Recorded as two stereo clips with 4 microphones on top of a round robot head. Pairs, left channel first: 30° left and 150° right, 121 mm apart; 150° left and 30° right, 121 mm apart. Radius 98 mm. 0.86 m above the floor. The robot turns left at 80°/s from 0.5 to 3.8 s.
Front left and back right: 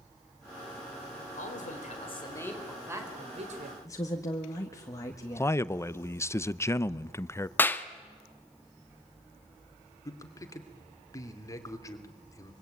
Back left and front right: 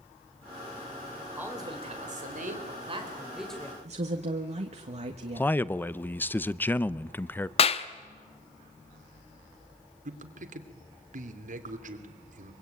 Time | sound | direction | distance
1.4 | a man speaking | 45° left | 4.5 m
3.9 | a woman speaking | 25° right | 1.7 m
5.3 | a man speaking | 85° left | 0.7 m
7.6 | a clap | 105° left | 1.0 m
10.1 | a man speaking | 30° right | 3 m